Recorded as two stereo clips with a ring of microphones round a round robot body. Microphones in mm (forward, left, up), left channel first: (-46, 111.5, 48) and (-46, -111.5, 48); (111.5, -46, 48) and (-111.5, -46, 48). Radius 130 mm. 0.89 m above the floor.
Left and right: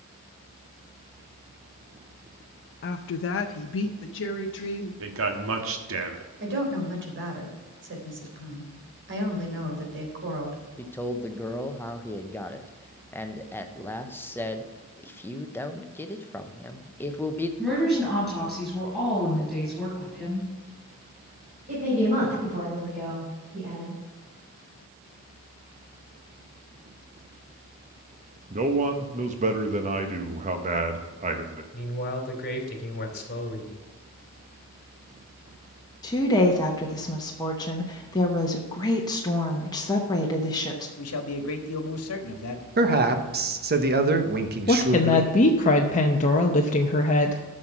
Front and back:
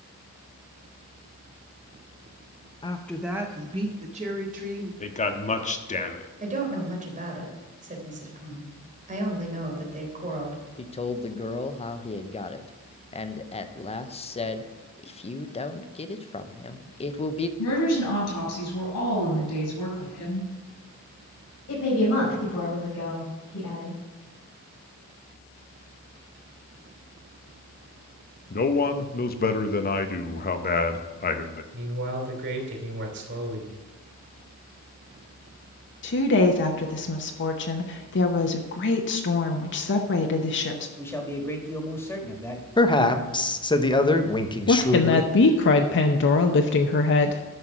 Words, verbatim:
After that, he beat the cherry tree. It got much damage. I don't know much about it, said Mister Cone. I only know that they quarreled. He told the girl how he had got it, and at last said, if you don't get it from him, it will be... Murders and autopsies were all in the day's work with him. It may be a month before I will go, he added. No one knows better than I do how bad I have been. Meanwhile, the grave digging went slowly. Two days after this misfortune, there was a great storm which separated the ships. We shall be a great deal more certain of that. Perhaps, said the other, winking shrewdly. What can that be? Cried Pandora, lifting her head.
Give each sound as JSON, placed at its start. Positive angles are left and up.
{"t": 2.8, "sound": "a woman speaking", "azimuth_deg": 60, "distance_m": 0.5}
{"t": 5.0, "sound": "a man speaking", "azimuth_deg": -60, "distance_m": 1.4}
{"t": 6.4, "sound": "a woman speaking", "azimuth_deg": -125, "distance_m": 3.5}
{"t": 10.8, "sound": "a man speaking", "azimuth_deg": 20, "distance_m": 0.8}
{"t": 17.6, "sound": "a woman speaking", "azimuth_deg": 0, "distance_m": 6.0}
{"t": 21.7, "sound": "a woman speaking", "azimuth_deg": -30, "distance_m": 5.5}
{"t": 28.5, "sound": "a man speaking", "azimuth_deg": -40, "distance_m": 1.1}
{"t": 31.7, "sound": "a man speaking", "azimuth_deg": 135, "distance_m": 2.5}
{"t": 36.0, "sound": "a woman speaking", "azimuth_deg": 20, "distance_m": 1.1}
{"t": 41.0, "sound": "a man speaking", "azimuth_deg": 80, "distance_m": 1.4}
{"t": 42.8, "sound": "a man speaking", "azimuth_deg": -65, "distance_m": 1.1}
{"t": 44.7, "sound": "a woman speaking", "azimuth_deg": 35, "distance_m": 0.7}